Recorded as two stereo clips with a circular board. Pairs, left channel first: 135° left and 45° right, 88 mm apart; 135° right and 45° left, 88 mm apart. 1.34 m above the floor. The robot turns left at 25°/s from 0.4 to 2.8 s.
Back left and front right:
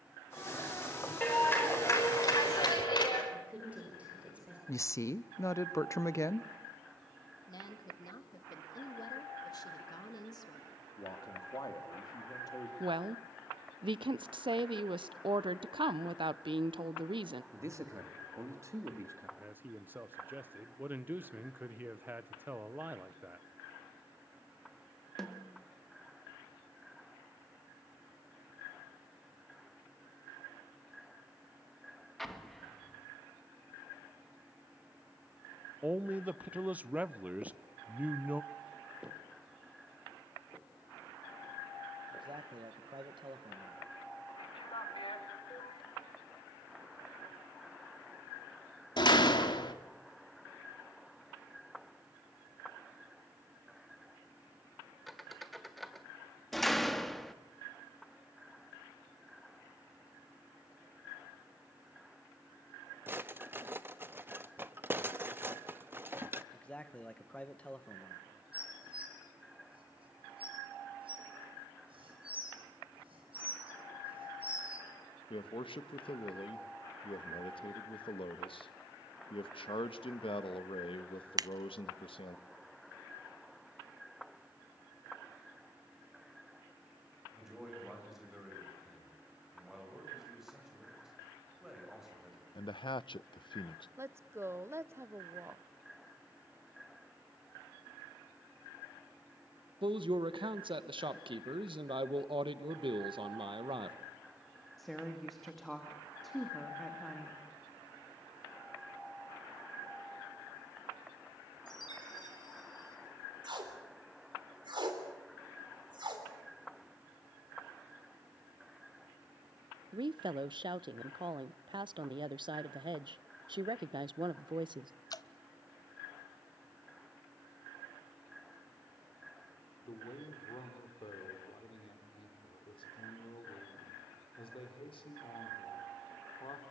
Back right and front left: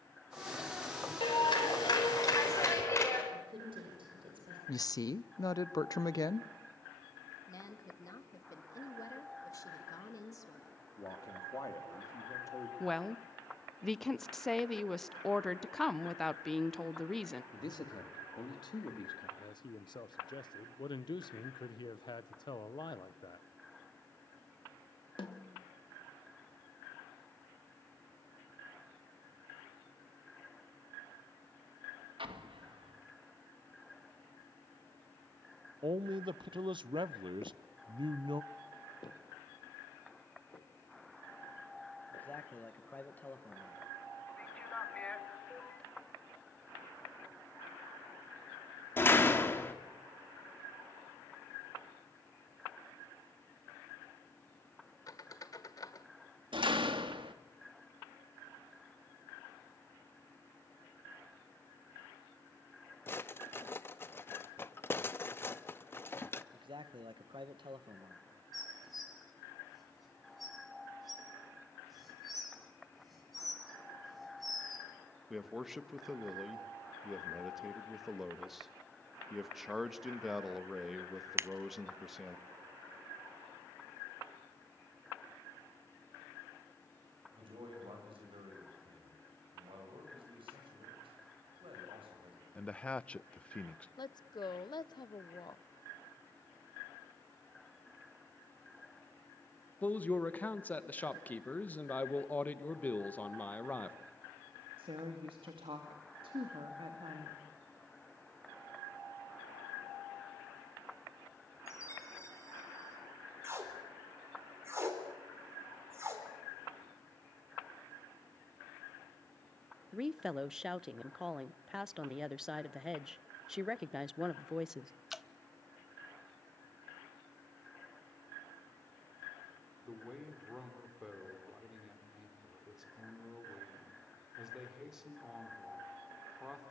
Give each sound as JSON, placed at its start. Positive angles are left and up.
{"t": 1.2, "sound": "a clap", "azimuth_deg": -150, "distance_m": 5.0}
{"t": 3.3, "sound": "a woman speaking", "azimuth_deg": 30, "distance_m": 5.5}
{"t": 4.7, "sound": "a woman speaking", "azimuth_deg": -175, "distance_m": 0.7}
{"t": 7.5, "sound": "a woman speaking", "azimuth_deg": 175, "distance_m": 2.5}
{"t": 11.0, "sound": "a man speaking", "azimuth_deg": 175, "distance_m": 2.5}
{"t": 12.8, "sound": "a woman speaking", "azimuth_deg": -50, "distance_m": 0.7}
{"t": 17.5, "sound": "a man speaking", "azimuth_deg": -100, "distance_m": 2.5}
{"t": 19.4, "sound": "a man speaking", "azimuth_deg": -110, "distance_m": 0.9}
{"t": 25.2, "sound": "a snare drum", "azimuth_deg": -140, "distance_m": 2.0}
{"t": 32.2, "sound": "an explosion", "azimuth_deg": 45, "distance_m": 1.9}
{"t": 35.8, "sound": "a man speaking", "azimuth_deg": 25, "distance_m": 0.5}
{"t": 37.4, "sound": "footsteps", "azimuth_deg": -105, "distance_m": 1.6}
{"t": 42.1, "sound": "a man speaking", "azimuth_deg": -65, "distance_m": 1.6}
{"t": 44.3, "sound": "a man speaking", "azimuth_deg": 150, "distance_m": 2.5}
{"t": 49.0, "sound": "a door slam", "azimuth_deg": 160, "distance_m": 1.6}
{"t": 55.1, "sound": "a squeak", "azimuth_deg": -135, "distance_m": 1.3}
{"t": 56.5, "sound": "a door slam", "azimuth_deg": 45, "distance_m": 1.4}
{"t": 63.1, "sound": "a drawer", "azimuth_deg": -95, "distance_m": 0.8}
{"t": 66.5, "sound": "a man speaking", "azimuth_deg": 60, "distance_m": 1.5}
{"t": 68.5, "sound": "dishes clattering", "azimuth_deg": -45, "distance_m": 5.0}
{"t": 75.3, "sound": "a man speaking", "azimuth_deg": 130, "distance_m": 1.3}
{"t": 81.4, "sound": "scissors", "azimuth_deg": -10, "distance_m": 0.5}
{"t": 87.3, "sound": "a man speaking", "azimuth_deg": 40, "distance_m": 8.5}
{"t": 92.5, "sound": "a man speaking", "azimuth_deg": 150, "distance_m": 0.5}
{"t": 94.0, "sound": "a woman speaking", "azimuth_deg": -105, "distance_m": 0.6}
{"t": 99.8, "sound": "a man speaking", "azimuth_deg": -65, "distance_m": 1.2}
{"t": 104.8, "sound": "a woman speaking", "azimuth_deg": 45, "distance_m": 2.5}
{"t": 111.7, "sound": "a chime", "azimuth_deg": 170, "distance_m": 4.0}
{"t": 113.4, "sound": "tape being pulled", "azimuth_deg": -15, "distance_m": 4.0}
{"t": 119.9, "sound": "a woman speaking", "azimuth_deg": -40, "distance_m": 0.5}
{"t": 125.1, "sound": "dripping", "azimuth_deg": 130, "distance_m": 0.5}
{"t": 129.8, "sound": "a man speaking", "azimuth_deg": 130, "distance_m": 3.5}